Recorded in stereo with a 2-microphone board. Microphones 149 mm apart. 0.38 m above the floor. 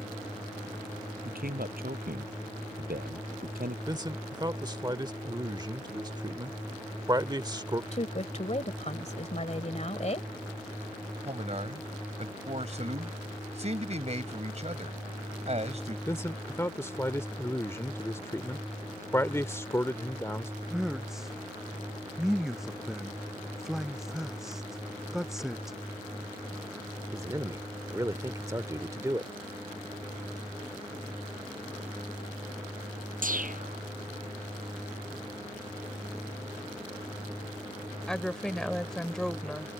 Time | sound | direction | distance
1.2 | a man speaking | 80° right | ?
3.9 | a man speaking | 30° right (ahead or behind) | ?
7.9 | a woman speaking | 50° left (ahead or behind) | ?
11.2 | a man speaking | 50° right (ahead or behind) | ?
16.1 | a man speaking | 20° left (ahead or behind) | ?
20.7 | a man speaking | centre (ahead or behind) | ?
27.1 | a man speaking | 20° right (ahead or behind) | ?
33.2 | a whoosh | 65° right (ahead or behind) | ?
38.1 | a woman speaking | 5° left (ahead or behind) | ?